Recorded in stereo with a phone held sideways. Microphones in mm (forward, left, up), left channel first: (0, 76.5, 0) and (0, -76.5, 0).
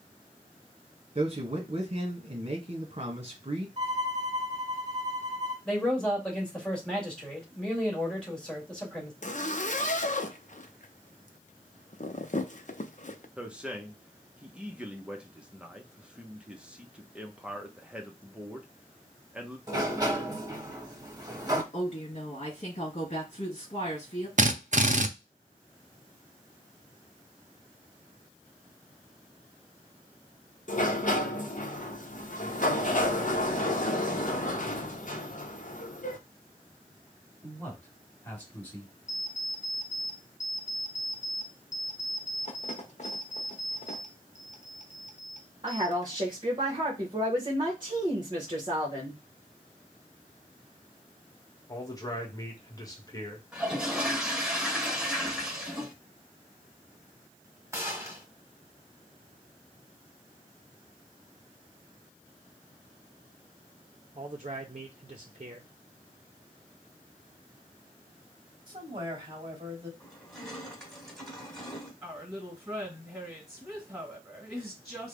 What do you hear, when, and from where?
1.1 s a man speaking: 40° right (ahead or behind), 1.2 m
3.8 s a violin: 35° right (ahead or behind), 1.8 m
5.7 s a man speaking: 5° left (ahead or behind), 1.7 m
9.2 s a zipper: 55° left (ahead or behind), 0.5 m
13.4 s a man speaking: 5° right (ahead or behind), 0.7 m
19.7 s a sliding door: 25° right (ahead or behind), 0.8 m
21.7 s a woman speaking: 50° left (ahead or behind), 1.4 m
24.4 s a drill: 55° right (ahead or behind), 0.5 m
30.7 s a sliding door: 60° left (ahead or behind), 0.8 m
37.4 s a man speaking: 10° left (ahead or behind), 1.9 m
39.1 s an alarm clock: 50° left (ahead or behind), 0.9 m
45.6 s a woman speaking: 30° right (ahead or behind), 1.2 m
51.7 s a man speaking: 25° left (ahead or behind), 1.1 m
53.5 s a toilet flushing: 5° right (ahead or behind), 1.2 m
57.7 s a gunshot: 15° right (ahead or behind), 1.5 m
64.2 s a man speaking: 45° right (ahead or behind), 0.6 m
68.7 s a man speaking: 30° right (ahead or behind), 1.7 m
70.0 s crushing: 5° left (ahead or behind), 1.8 m
72.0 s a woman speaking: 5° right (ahead or behind), 1.5 m